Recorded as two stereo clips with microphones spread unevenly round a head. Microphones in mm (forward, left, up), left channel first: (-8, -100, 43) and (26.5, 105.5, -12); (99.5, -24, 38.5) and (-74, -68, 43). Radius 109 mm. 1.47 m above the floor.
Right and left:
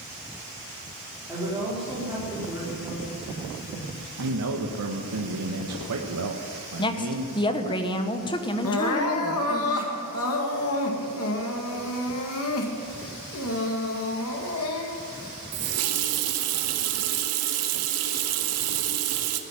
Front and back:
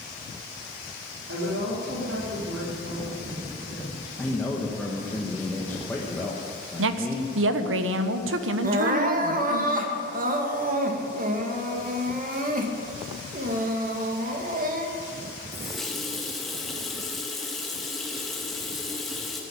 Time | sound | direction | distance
1.3 | a woman speaking | 160° left | 4 m
4.2 | a man speaking | 95° left | 1.3 m
6.8 | a woman speaking | 170° right | 1.2 m
8.6 | crying | 125° right | 2.0 m
15.5 | a running tap | 105° left | 1.1 m